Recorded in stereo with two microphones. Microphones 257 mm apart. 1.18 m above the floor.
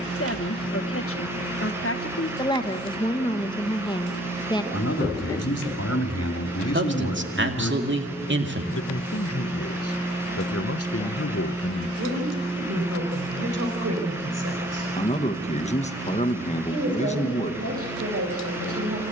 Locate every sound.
0.1 s a woman speaking: 55° left (ahead or behind), 1.3 m
2.4 s a woman speaking: 15° left (ahead or behind), 1.5 m
4.7 s a man speaking: 70° left (ahead or behind), 3 m
6.7 s a man speaking: 45° right (ahead or behind), 2.5 m
8.8 s a man speaking: 65° left (ahead or behind), 0.8 m
12.0 s a woman speaking: 70° right (ahead or behind), 4.5 m
15.0 s a man speaking: 25° left (ahead or behind), 1.6 m
16.7 s a woman speaking: 60° right (ahead or behind), 7.5 m